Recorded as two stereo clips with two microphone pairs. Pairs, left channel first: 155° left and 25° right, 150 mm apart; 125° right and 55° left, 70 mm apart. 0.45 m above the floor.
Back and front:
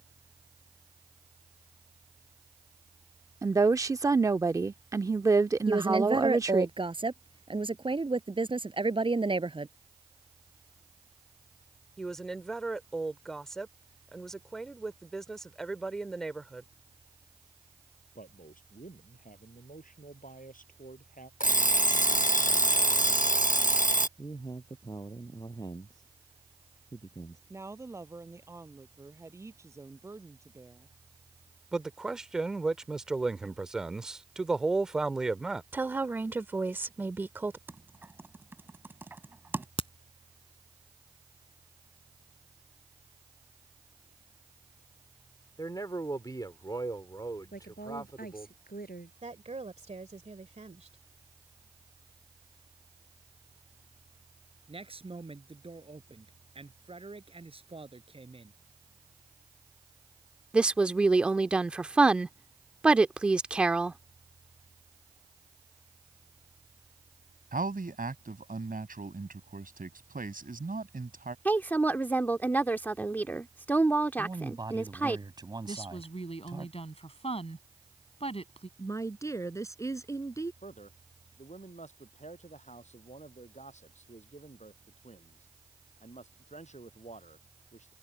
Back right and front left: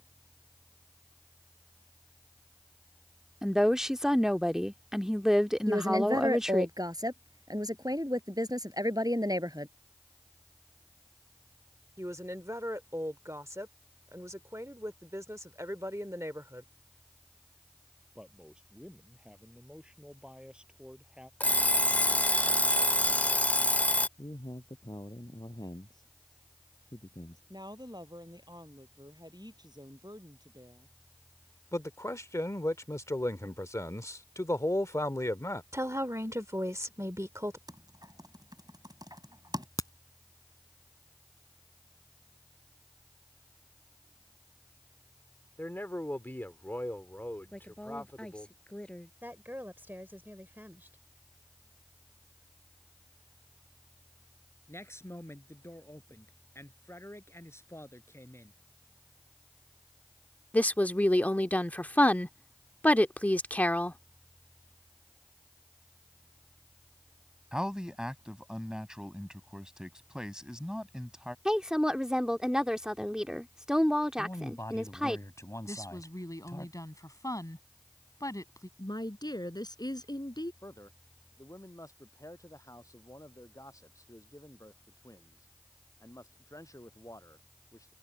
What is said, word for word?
And though she saw nobody, and he lived in he the hollow of a tree, old gossip, and was acquainted with the business of everybody in the neighborhood. He was an inveterate old gossip, and was acquainted with the business of everybody in the neighborhood. But most women have an emotional bias toward happiness. We have the power in our hands. Who begins? Now the lover and the onlooker had each his own burden to bear. But the question which Mister Lincoln presents to the whole family of men. Tell how range of voice may be cultivated. There never will be a royal road like to a ball profitable. Of ice glitters. That girl upstairs is nearly famished. Next moment the door opened, and Frederick and his father came in. This was really only done for fun, but it pleased Carol. How the act of unnatural intercourse takes place is not entirely... Hank somewhat resembled another Southern leader, Stonewall Jackson, in his pipe. This side. was really only done for fun, but it pleased... My dear, this is indeed... Further, the women must repair to the house of one of their gossips who has given birth to twins, and must drench her with water, which...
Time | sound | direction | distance
3.4 | a woman speaking | 10° right | ?
5.7 | a woman speaking | 30° left | ?
12.0 | a woman speaking | 70° left | ?
18.1 | a man speaking | 130° left | ?
21.4 | an alarm clock | 165° left | ?
24.2 | a man speaking | 140° right | ?
27.5 | a woman speaking | 45° left | ?
31.7 | a man speaking | 110° right | ?
35.7 | a woman speaking | 45° left | ?
37.7 | typing on a keyboard | 50° left | ?
39.8 | a crack | 155° right | ?
45.6 | a man speaking | 165° right | ?
47.5 | a woman speaking | 155° left | ?
49.2 | a woman speaking | straight ahead | ?
54.7 | a man speaking | 75° right | ?
60.5 | a woman speaking | 100° right | ?
67.5 | a man speaking | 25° right | ?
71.5 | a woman speaking | 110° left | ?
74.2 | a man speaking | 85° right | ?
75.7 | a woman speaking | 160° right | ?
78.8 | a woman speaking | 135° right | ?
80.6 | a man speaking | 165° right | ?